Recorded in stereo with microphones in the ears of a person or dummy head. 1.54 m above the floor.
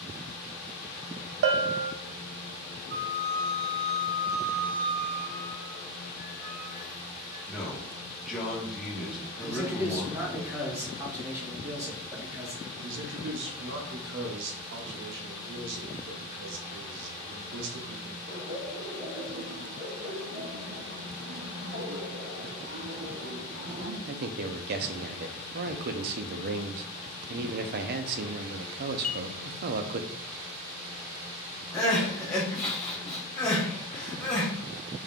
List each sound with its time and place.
1.4 s a bell: 65° right (ahead or behind), 0.5 m
2.9 s a flute: 50° right (ahead or behind), 0.7 m
7.5 s a man speaking: 5° right (ahead or behind), 1.5 m
9.4 s a man speaking: 15° right (ahead or behind), 1.4 m
12.8 s a man speaking: 75° right (ahead or behind), 1.1 m
18.3 s laughter: 80° right, 1.8 m
24.1 s a man speaking: 60° right (ahead or behind), 0.6 m
29.0 s dishes clattering: 10° left (ahead or behind), 0.6 m
31.7 s crying: 5° left (ahead or behind), 1.6 m